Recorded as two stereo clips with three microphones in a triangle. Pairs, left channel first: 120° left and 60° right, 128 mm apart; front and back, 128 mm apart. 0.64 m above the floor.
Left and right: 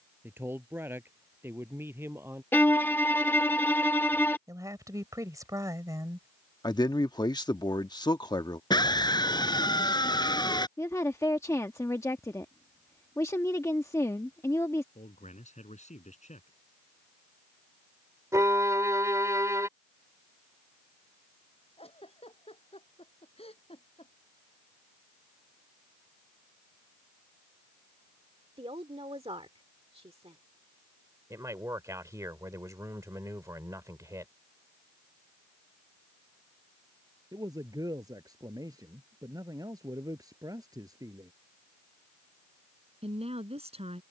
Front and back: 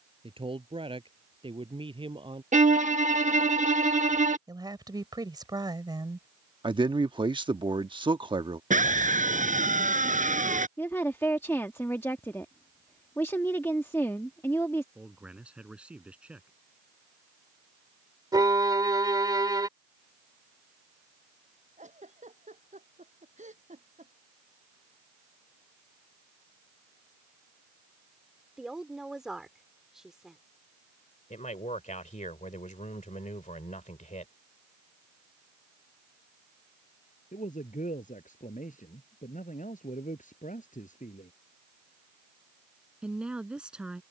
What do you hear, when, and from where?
0.2 s a man speaking: 135° right; by 2.4 s 130° right
2.5 s a violin: 170° right
4.5 s a woman speaking: 125° right
6.6 s a man speaking: 155° left
8.7 s a scream: 175° left
10.8 s a woman speaking: 65° left
14.9 s a man speaking: 100° left
18.3 s a violin: 125° right
21.8 s a giggle: 160° left
28.6 s a woman speaking: 95° right
31.3 s a man speaking: 5° left
37.3 s a man speaking: straight ahead
43.0 s a woman speaking: 95° right